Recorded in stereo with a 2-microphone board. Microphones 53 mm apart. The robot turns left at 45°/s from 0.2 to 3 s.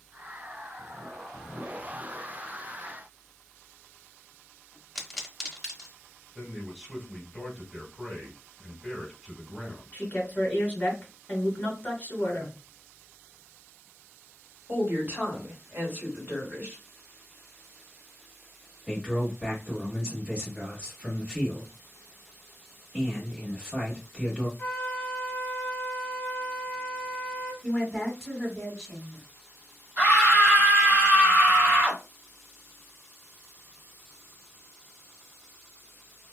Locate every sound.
5.0 s a pop: 10° left (ahead or behind), 1.0 m
6.3 s a man speaking: centre (ahead or behind), 1.5 m
9.9 s a woman speaking: 30° left (ahead or behind), 1.2 m
14.7 s a woman speaking: 40° right (ahead or behind), 1.4 m
18.9 s a man speaking: 20° right (ahead or behind), 1.0 m
24.6 s a flute: 25° left (ahead or behind), 0.8 m
27.6 s a woman speaking: 5° left (ahead or behind), 1.5 m
30.0 s a scream: 30° right (ahead or behind), 1.0 m